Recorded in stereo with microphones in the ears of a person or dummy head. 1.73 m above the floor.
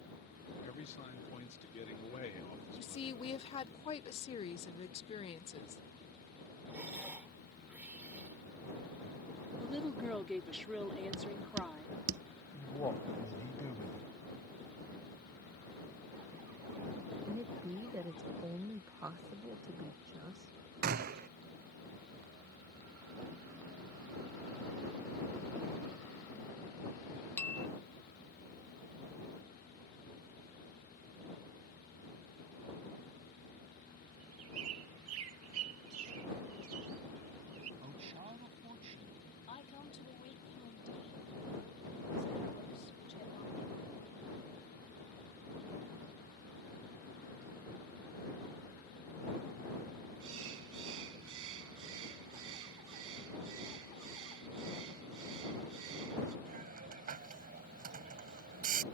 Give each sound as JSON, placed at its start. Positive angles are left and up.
{"t": 0.6, "sound": "a man speaking", "side_deg": 40}
{"t": 2.8, "sound": "a woman speaking", "side_deg": 30}
{"t": 6.7, "sound": "breathing", "side_deg": -10}
{"t": 9.6, "sound": "a woman speaking", "side_deg": 0}
{"t": 11.1, "sound": "tapping", "side_deg": -80}
{"t": 12.5, "sound": "a man speaking", "side_deg": 15}
{"t": 17.2, "sound": "a woman speaking", "side_deg": -20}
{"t": 20.8, "sound": "a gunshot", "side_deg": -50}
{"t": 27.4, "sound": "a bell", "side_deg": 10}
{"t": 34.1, "sound": "a bird", "side_deg": -90}
{"t": 37.8, "sound": "a man speaking", "side_deg": -35}
{"t": 39.5, "sound": "a woman speaking", "side_deg": 35}
{"t": 50.2, "sound": "a bird", "side_deg": -85}
{"t": 56.5, "sound": "a hiss", "side_deg": -45}